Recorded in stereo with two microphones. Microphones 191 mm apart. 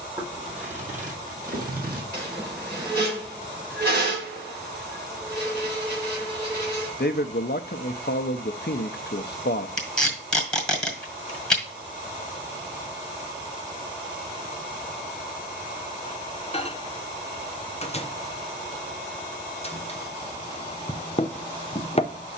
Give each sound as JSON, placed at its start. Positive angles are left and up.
{"t": 0.2, "sound": "footsteps", "side_deg": -30, "distance_m": 1.9}
{"t": 2.1, "sound": "a squeak", "side_deg": -60, "distance_m": 3.0}
{"t": 7.0, "sound": "a man speaking", "side_deg": 55, "distance_m": 0.6}
{"t": 9.8, "sound": "tape being pulled", "side_deg": 5, "distance_m": 1.8}
{"t": 16.5, "sound": "a microwave", "side_deg": 35, "distance_m": 0.5}